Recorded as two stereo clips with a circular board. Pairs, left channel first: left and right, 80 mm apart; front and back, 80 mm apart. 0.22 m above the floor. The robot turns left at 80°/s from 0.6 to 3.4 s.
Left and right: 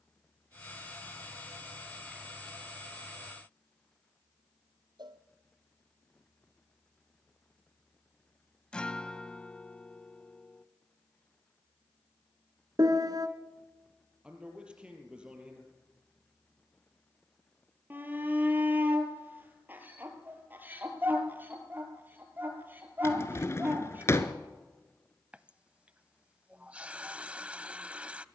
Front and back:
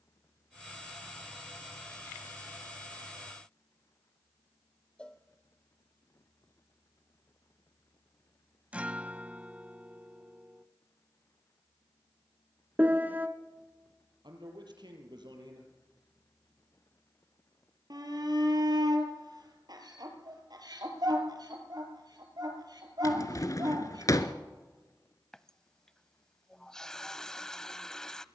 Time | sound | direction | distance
5.0 | a cowbell | 75° right | 1.6 m
8.7 | a guitar | 145° left | 0.6 m
12.8 | a piano | 115° right | 1.3 m
14.2 | a man speaking | 165° right | 5 m
17.9 | a shout | 155° right | 4.5 m
23.0 | a drawer | 40° left | 1.4 m
25.3 | a running tap | 65° right | 0.6 m